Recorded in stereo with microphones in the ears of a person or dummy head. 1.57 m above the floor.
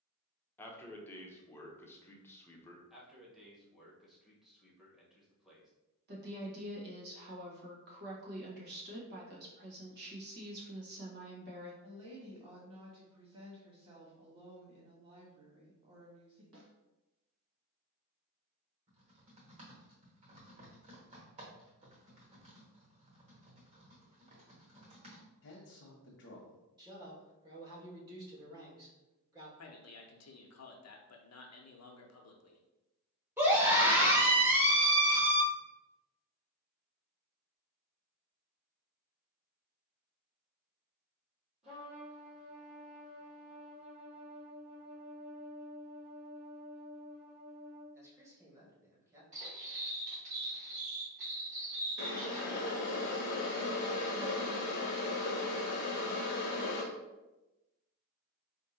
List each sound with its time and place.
0.6 s a man speaking: 15° left (ahead or behind), 0.7 m
2.9 s a man speaking: centre (ahead or behind), 1.2 m
6.1 s a woman speaking: 55° right (ahead or behind), 1.3 m
11.8 s a woman speaking: 30° right (ahead or behind), 1.2 m
16.5 s a snare drum: 80° right, 1.8 m
18.9 s typing on a keyboard: 40° right (ahead or behind), 1.0 m
25.4 s a man speaking: 55° left (ahead or behind), 0.8 m
26.8 s a man speaking: 20° right (ahead or behind), 1.8 m
29.6 s a man speaking: 80° left, 0.7 m
33.4 s a scream: 10° right (ahead or behind), 1.3 m
41.6 s a trumpet: 35° right (ahead or behind), 1.8 m
47.9 s a man speaking: 10° right (ahead or behind), 1.8 m
49.3 s cutlery clinking: 40° right (ahead or behind), 1.6 m
52.0 s boiling: 50° left (ahead or behind), 0.7 m